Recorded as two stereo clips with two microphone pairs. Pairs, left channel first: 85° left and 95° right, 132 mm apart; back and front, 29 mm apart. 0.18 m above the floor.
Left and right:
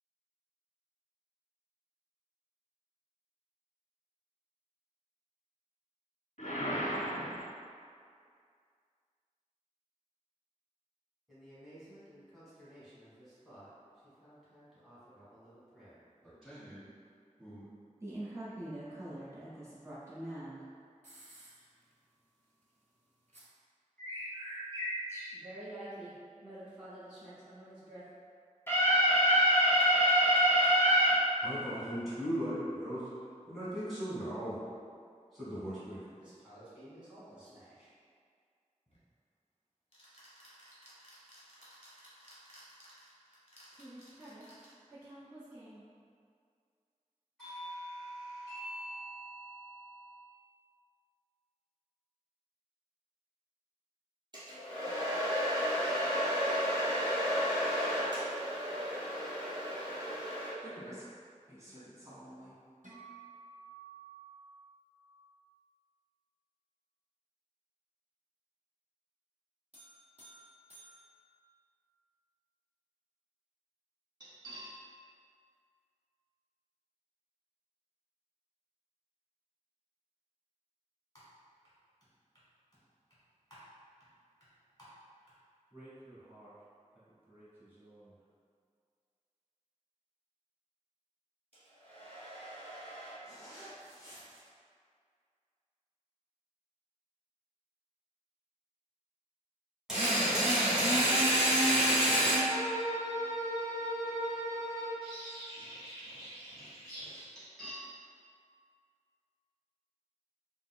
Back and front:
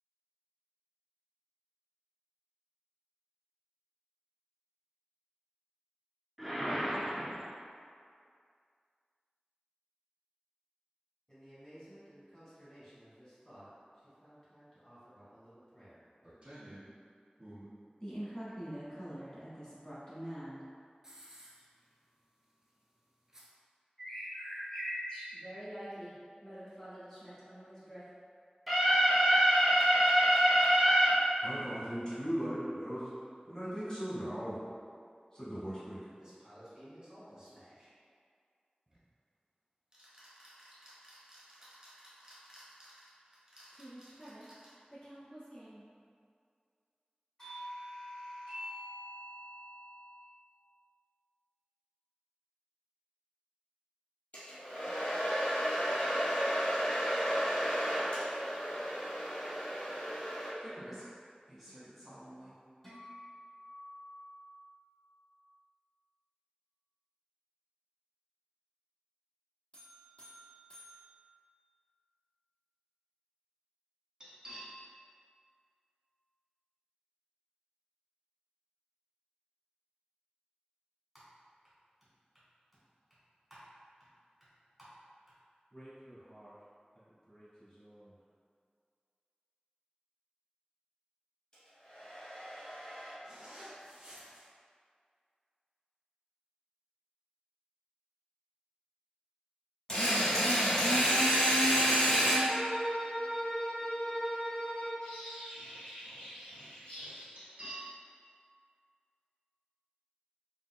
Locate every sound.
6.4 s a whoosh: 85° left, 0.5 m
11.3 s a man speaking: 175° left, 1.3 m
16.2 s a man speaking: straight ahead, 1.2 m
18.0 s a woman speaking: 145° right, 1.1 m
21.0 s a hiss: 70° right, 0.5 m
24.0 s a bird: 150° left, 1.7 m
25.3 s a woman speaking: 165° right, 1.3 m
28.7 s a scream: 80° left, 1.0 m
31.4 s a man speaking: 175° left, 1.3 m
36.2 s a man speaking: 20° right, 1.8 m
38.9 s ticking: 60° left, 1.0 m
43.7 s a woman speaking: 160° right, 1.4 m
47.4 s a doorbell: 165° left, 1.9 m
54.3 s a hair dryer: 150° right, 1.2 m
60.6 s a woman speaking: 85° right, 1.2 m
62.8 s a guitar: 105° right, 1.0 m
69.7 s a buzzer: 130° right, 0.8 m
74.2 s cutlery clinking: 60° right, 0.8 m
81.2 s typing on a keyboard: 80° left, 1.1 m
85.7 s a man speaking: 160° right, 1.3 m
91.5 s a hair dryer: 125° right, 1.4 m
93.2 s a zipper: 35° left, 1.2 m
99.9 s a drill: straight behind, 1.2 m
102.5 s a violin: 150° right, 1.0 m
105.0 s a bird: 145° right, 2.0 m
107.3 s cutlery clinking: 5° left, 1.4 m